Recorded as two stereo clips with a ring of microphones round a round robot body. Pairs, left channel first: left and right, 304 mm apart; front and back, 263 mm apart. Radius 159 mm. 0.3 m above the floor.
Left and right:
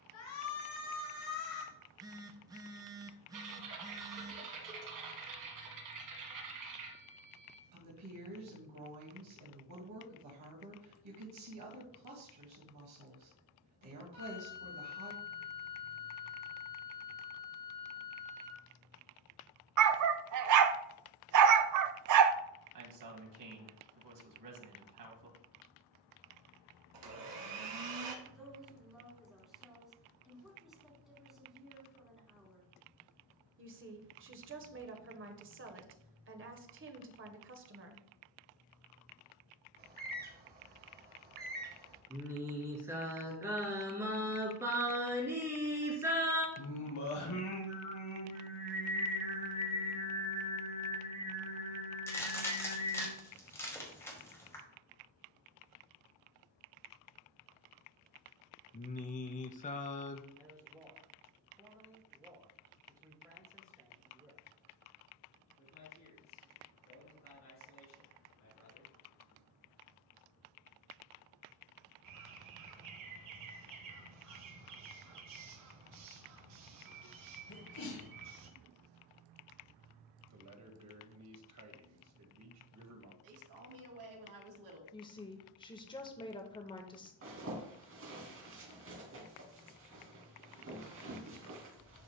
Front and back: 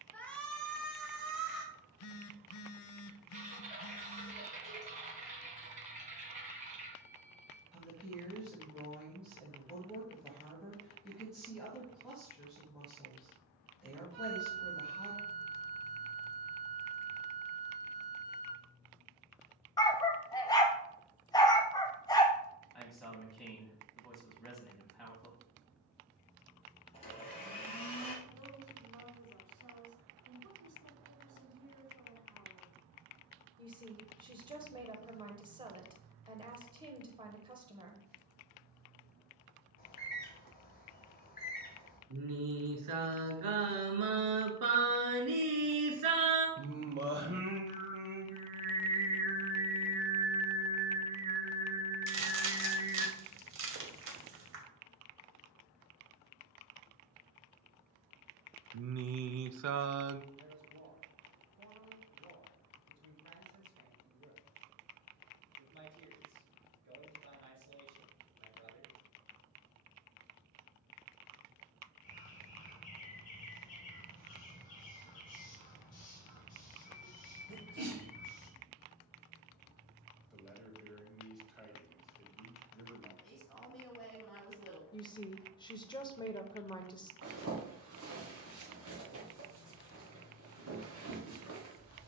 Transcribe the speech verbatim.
On the piers and groins and the woodwork of the harbor, you can see other clusters of mussels. They are placed where the high I'm Solomon Kane. The voice was resonant and powerful. Those as long as ourselves, and what was left of us a year or an hour. You see, she's just made up her mind to sell it, and asked him to find a customer. Ni sa ga ma pa ni sa Ni sa. There's war. Horror war between France and Spain in Europe. With my tears, those die of isolation, my brother. The letter bearing these tidings had reached Rivermouth. They stole me away when I was little. You see, she's just made up her mind to...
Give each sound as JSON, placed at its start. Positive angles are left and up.
{"t": 0.1, "sound": "a shout", "azimuth_deg": 85, "distance_m": 1.3}
{"t": 1.7, "sound": "a phone buzzing", "azimuth_deg": -15, "distance_m": 0.7}
{"t": 3.3, "sound": "typing on a keyboard", "azimuth_deg": -115, "distance_m": 2.0}
{"t": 7.7, "sound": "a woman speaking", "azimuth_deg": -90, "distance_m": 2.0}
{"t": 14.1, "sound": "a flute", "azimuth_deg": -150, "distance_m": 3.5}
{"t": 19.8, "sound": "a dog barking", "azimuth_deg": -75, "distance_m": 0.6}
{"t": 22.7, "sound": "a man speaking", "azimuth_deg": -90, "distance_m": 2.0}
{"t": 26.9, "sound": "a blender", "azimuth_deg": -70, "distance_m": 1.5}
{"t": 28.2, "sound": "a woman speaking", "azimuth_deg": 180, "distance_m": 3.0}
{"t": 33.6, "sound": "a woman speaking", "azimuth_deg": -115, "distance_m": 1.3}
{"t": 39.8, "sound": "a bird", "azimuth_deg": -45, "distance_m": 1.3}
{"t": 42.1, "sound": "singing", "azimuth_deg": -170, "distance_m": 1.8}
{"t": 46.6, "sound": "singing", "azimuth_deg": 130, "distance_m": 2.0}
{"t": 52.1, "sound": "a crack", "azimuth_deg": 170, "distance_m": 2.0}
{"t": 58.7, "sound": "singing", "azimuth_deg": 155, "distance_m": 0.5}
{"t": 60.3, "sound": "a man speaking", "azimuth_deg": -170, "distance_m": 2.5}
{"t": 65.6, "sound": "a man speaking", "azimuth_deg": 135, "distance_m": 3.0}
{"t": 72.0, "sound": "a bird", "azimuth_deg": -65, "distance_m": 2.5}
{"t": 77.5, "sound": "a sneeze", "azimuth_deg": 135, "distance_m": 1.9}
{"t": 80.3, "sound": "a man speaking", "azimuth_deg": -90, "distance_m": 1.8}
{"t": 83.2, "sound": "a man speaking", "azimuth_deg": -90, "distance_m": 2.5}
{"t": 84.9, "sound": "a woman speaking", "azimuth_deg": 40, "distance_m": 0.9}
{"t": 87.2, "sound": "a zipper", "azimuth_deg": -140, "distance_m": 2.5}